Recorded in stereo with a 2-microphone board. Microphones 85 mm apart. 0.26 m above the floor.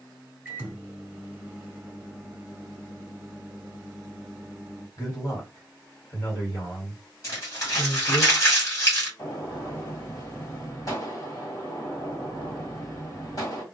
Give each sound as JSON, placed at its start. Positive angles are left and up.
{"t": 0.5, "sound": "a microwave", "side_deg": -20, "distance_m": 1.0}
{"t": 5.0, "sound": "a man speaking", "side_deg": 45, "distance_m": 1.7}
{"t": 7.2, "sound": "crumpling", "side_deg": 35, "distance_m": 1.7}
{"t": 9.2, "sound": "a gunshot", "side_deg": 45, "distance_m": 1.8}